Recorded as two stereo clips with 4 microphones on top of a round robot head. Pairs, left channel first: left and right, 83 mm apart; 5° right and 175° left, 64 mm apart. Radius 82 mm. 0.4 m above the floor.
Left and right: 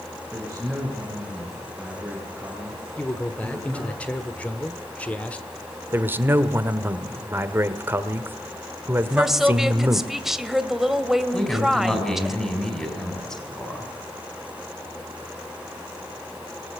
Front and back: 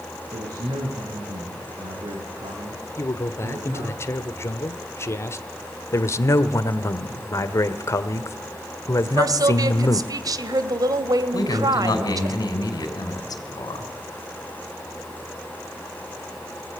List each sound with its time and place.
0.3 s a man speaking: 175° right, 7.5 m
3.0 s a man speaking: 20° left, 1.5 m
5.9 s a man speaking: 30° right, 1.5 m
9.0 s a woman speaking: 175° right, 2 m
11.3 s a man speaking: 10° left, 4.5 m